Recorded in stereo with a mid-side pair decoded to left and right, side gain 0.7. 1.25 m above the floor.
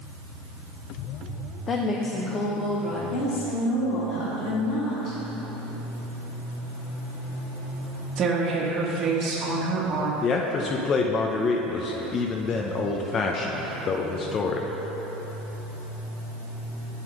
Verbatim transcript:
That makes him Cold War, right? Yes, Cold War, but I'm not. There had her face on her arm. The actress who played Marguerite was even then old-fashioned, though historic.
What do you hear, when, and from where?
1.7 s a woman speaking: 35° left, 0.8 m; by 3.0 s 40° left, 2 m
3.1 s a woman speaking: 65° left, 2.5 m
8.2 s a woman speaking: 45° right, 2.5 m
10.2 s a man speaking: 40° left, 0.7 m